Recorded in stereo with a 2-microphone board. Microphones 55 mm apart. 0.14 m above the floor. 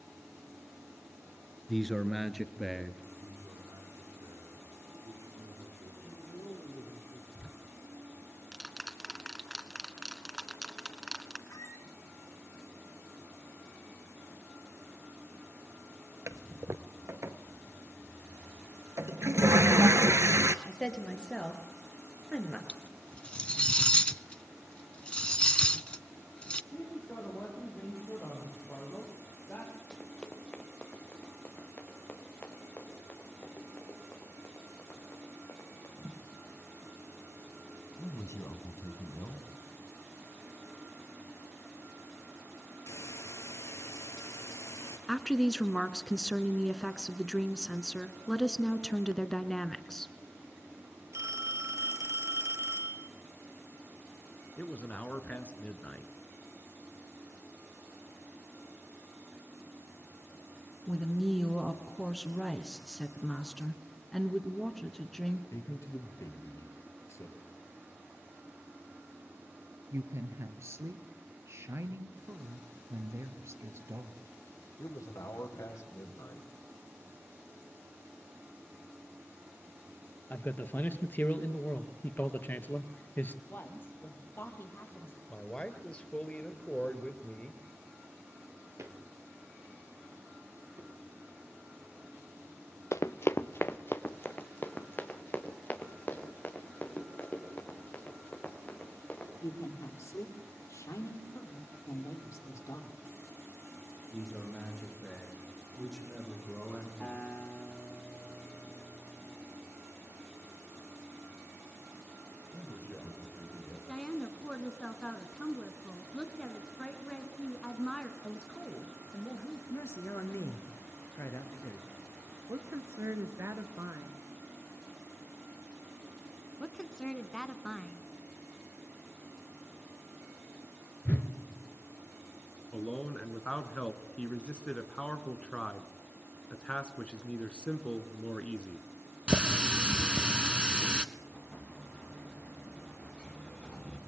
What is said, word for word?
These are magic bags. I said to myself, I'm lucky. When was your uncle taken ill? After these remarks concerning the effects of the dream sensor, let us now turn to their dynamics. It was an hour past midnight. With a meal of coarse rice, said the master, and with water to drink. You can have sleep, shining fur, when theirs is dark. It was an hour past midnight. I've got the finest material in the world, he told the Chancellor. His once was thought he happens. My wife is fully in accord with me. You can have sleep, shining fur, when theirs is dark. These are magic bags, which never grow empty. Diana poured herself out a tumbler full, looked at its bright red hue, admired, and was cold. And will have mercy on me, cried out Fate. What concern is that of mine? What concern is that of mine? Alone and without help, he resisted a powerful tribe, a task which is neither simple nor easy.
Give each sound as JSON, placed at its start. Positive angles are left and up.
{"t": 1.7, "sound": "a man speaking", "side_deg": 0, "distance_m": 1.6}
{"t": 3.2, "sound": "a man speaking", "side_deg": -80, "distance_m": 8.5}
{"t": 6.0, "sound": "a man speaking", "side_deg": 70, "distance_m": 6.0}
{"t": 7.3, "sound": "ticking", "side_deg": 0, "distance_m": 1.8}
{"t": 11.5, "sound": "a squeak", "side_deg": 80, "distance_m": 4.5}
{"t": 16.3, "sound": "a toilet flushing", "side_deg": -60, "distance_m": 1.2}
{"t": 20.6, "sound": "a woman speaking", "side_deg": 15, "distance_m": 3.5}
{"t": 22.7, "sound": "cutlery clinking", "side_deg": 20, "distance_m": 0.7}
{"t": 26.7, "sound": "a man speaking", "side_deg": 20, "distance_m": 7.5}
{"t": 29.9, "sound": "running footsteps", "side_deg": 15, "distance_m": 3.5}
{"t": 36.0, "sound": "a thud", "side_deg": 30, "distance_m": 4.5}
{"t": 38.0, "sound": "a man speaking", "side_deg": 55, "distance_m": 4.5}
{"t": 42.9, "sound": "a hiss", "side_deg": 60, "distance_m": 3.0}
{"t": 45.1, "sound": "a woman speaking", "side_deg": 10, "distance_m": 1.4}
{"t": 51.1, "sound": "a phone ringing", "side_deg": -65, "distance_m": 1.6}
{"t": 54.6, "sound": "a man speaking", "side_deg": 30, "distance_m": 1.7}
{"t": 60.9, "sound": "a woman speaking", "side_deg": 5, "distance_m": 1.6}
{"t": 65.5, "sound": "a man speaking", "side_deg": 60, "distance_m": 3.5}
{"t": 69.9, "sound": "a woman speaking", "side_deg": -55, "distance_m": 2.0}
{"t": 74.8, "sound": "a man speaking", "side_deg": 75, "distance_m": 6.5}
{"t": 80.3, "sound": "a man speaking", "side_deg": 35, "distance_m": 2.0}
{"t": 83.5, "sound": "a woman speaking", "side_deg": 45, "distance_m": 3.5}
{"t": 85.3, "sound": "a man speaking", "side_deg": 20, "distance_m": 2.5}
{"t": 88.8, "sound": "footsteps", "side_deg": -60, "distance_m": 4.0}
{"t": 92.9, "sound": "running footsteps", "side_deg": 60, "distance_m": 0.9}
{"t": 99.4, "sound": "a woman speaking", "side_deg": 65, "distance_m": 5.0}
{"t": 104.1, "sound": "a man speaking", "side_deg": 0, "distance_m": 8.5}
{"t": 107.0, "sound": "a guitar", "side_deg": 20, "distance_m": 7.0}
{"t": 112.5, "sound": "a man speaking", "side_deg": 35, "distance_m": 7.0}
{"t": 113.9, "sound": "a woman speaking", "side_deg": 15, "distance_m": 1.4}
{"t": 118.2, "sound": "a woman speaking", "side_deg": 20, "distance_m": 2.5}
{"t": 119.7, "sound": "a man speaking", "side_deg": 50, "distance_m": 2.5}
{"t": 122.5, "sound": "a woman speaking", "side_deg": -50, "distance_m": 1.9}
{"t": 126.6, "sound": "a woman speaking", "side_deg": 10, "distance_m": 1.1}
{"t": 131.1, "sound": "a whoosh", "side_deg": 30, "distance_m": 2.0}
{"t": 132.7, "sound": "a man speaking", "side_deg": 20, "distance_m": 1.5}
{"t": 139.3, "sound": "a running tap", "side_deg": -20, "distance_m": 1.0}
{"t": 141.2, "sound": "an explosion", "side_deg": 20, "distance_m": 5.0}